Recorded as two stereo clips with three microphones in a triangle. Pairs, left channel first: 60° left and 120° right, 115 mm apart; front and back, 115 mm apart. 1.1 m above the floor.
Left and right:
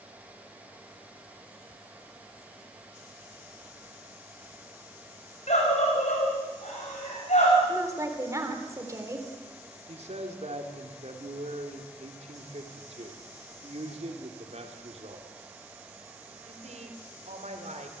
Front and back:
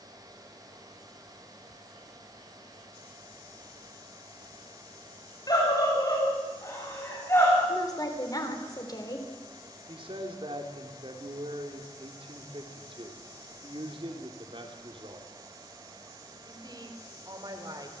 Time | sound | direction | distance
5.5 | a scream | 55° left | 5 m
7.7 | a woman speaking | 55° right | 3.5 m
9.9 | a man speaking | 140° right | 3 m
16.4 | a woman speaking | 125° right | 3.5 m